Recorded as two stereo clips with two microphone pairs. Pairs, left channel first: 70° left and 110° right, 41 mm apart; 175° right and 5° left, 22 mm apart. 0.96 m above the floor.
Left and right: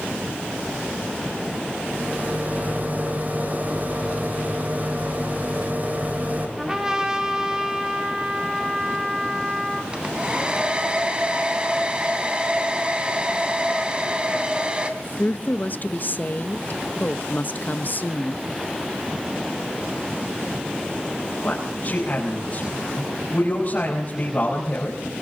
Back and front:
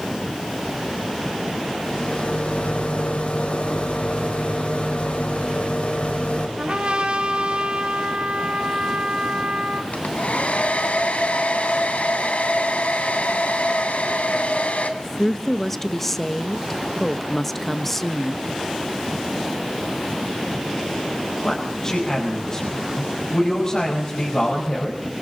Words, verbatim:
Luther was to be saved, hope must come soon. Well, she hadn't listened. Will your silence be voluntary?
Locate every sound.
1.9 s a rattle: 155° right, 5 m
6.6 s a trumpet: 35° right, 2 m
9.9 s a hair dryer: 175° right, 2.5 m
15.0 s a woman speaking: 100° left, 1.1 m
21.4 s a man speaking: 120° left, 5 m